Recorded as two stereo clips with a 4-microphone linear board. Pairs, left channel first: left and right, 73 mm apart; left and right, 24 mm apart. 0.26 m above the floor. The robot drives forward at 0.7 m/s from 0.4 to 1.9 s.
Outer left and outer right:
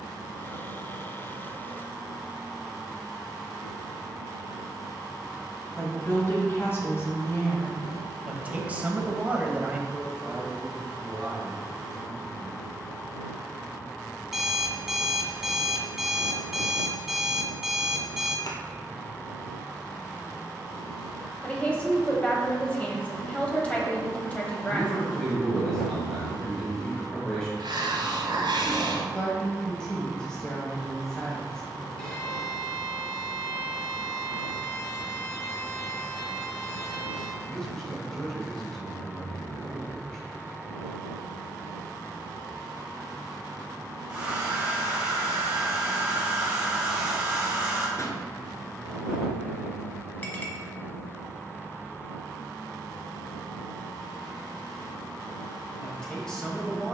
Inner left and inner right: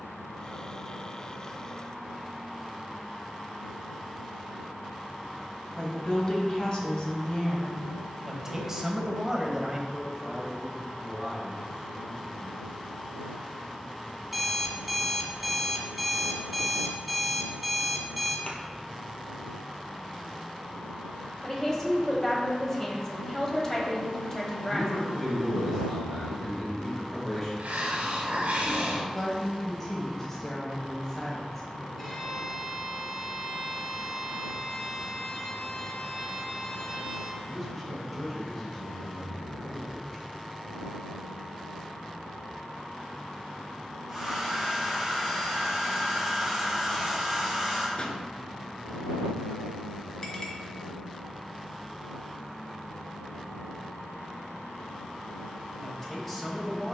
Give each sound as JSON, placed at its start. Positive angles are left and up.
{"t": 5.8, "sound": "a woman speaking", "side_deg": 35, "distance_m": 1.3}
{"t": 8.2, "sound": "a man speaking", "side_deg": -20, "distance_m": 0.9}
{"t": 9.9, "sound": "a man speaking", "side_deg": -20, "distance_m": 1.7}
{"t": 14.2, "sound": "an alarm clock", "side_deg": -5, "distance_m": 1.0}
{"t": 18.5, "sound": "a thud", "side_deg": 50, "distance_m": 1.0}
{"t": 21.4, "sound": "a woman speaking", "side_deg": 20, "distance_m": 1.2}
{"t": 24.7, "sound": "a man speaking", "side_deg": 10, "distance_m": 1.6}
{"t": 27.6, "sound": "a hiss", "side_deg": -80, "distance_m": 1.2}
{"t": 29.1, "sound": "a woman speaking", "side_deg": 10, "distance_m": 1.4}
{"t": 32.0, "sound": "a violin", "side_deg": 15, "distance_m": 2.5}
{"t": 37.4, "sound": "a man speaking", "side_deg": 5, "distance_m": 1.6}
{"t": 44.1, "sound": "a hair dryer", "side_deg": -20, "distance_m": 2.0}
{"t": 48.0, "sound": "a pop", "side_deg": 45, "distance_m": 0.8}
{"t": 50.2, "sound": "a clink", "side_deg": 25, "distance_m": 1.0}
{"t": 55.8, "sound": "a man speaking", "side_deg": 10, "distance_m": 1.2}